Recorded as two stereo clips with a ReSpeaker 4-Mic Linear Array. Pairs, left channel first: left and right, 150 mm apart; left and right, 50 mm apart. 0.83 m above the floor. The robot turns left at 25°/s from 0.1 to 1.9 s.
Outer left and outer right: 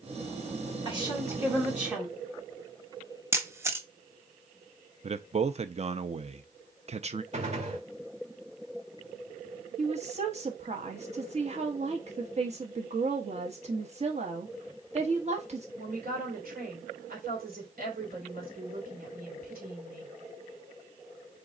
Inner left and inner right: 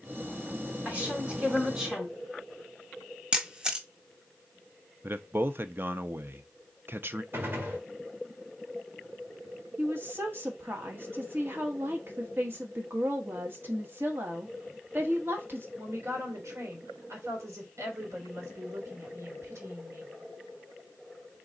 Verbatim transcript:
I shan't give him a chance. But if both had gone away, Katerina... He was so surprised to see how like the face of the girl was to Macillo that he left his... When we got on the train, I felt as if everybody must be looking at me and pitying me.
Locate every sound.
0.8 s a woman speaking: 30° right (ahead or behind), 2.5 m; by 2.1 s 5° right (ahead or behind), 2.5 m
3.3 s a camera shutter: 15° right (ahead or behind), 0.7 m
5.0 s a man speaking: 45° right (ahead or behind), 0.5 m
7.3 s a gunshot: 50° right (ahead or behind), 1.4 m
9.8 s a woman speaking: 45° right (ahead or behind), 1.3 m
15.8 s a woman speaking: 80° right, 2.5 m